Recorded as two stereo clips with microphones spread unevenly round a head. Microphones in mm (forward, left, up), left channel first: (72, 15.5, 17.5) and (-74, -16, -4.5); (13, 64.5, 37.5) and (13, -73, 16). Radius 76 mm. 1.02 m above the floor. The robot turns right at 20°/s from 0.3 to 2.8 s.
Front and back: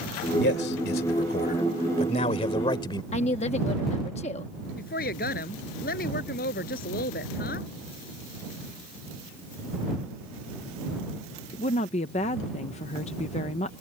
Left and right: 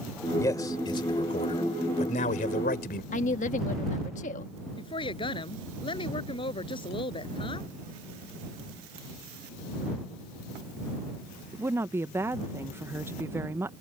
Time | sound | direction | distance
0.4 | a man speaking | 25° left | ?
3.1 | a woman speaking | 60° left | ?
4.8 | a woman speaking | 40° left | ?
11.5 | a woman speaking | 30° right | ?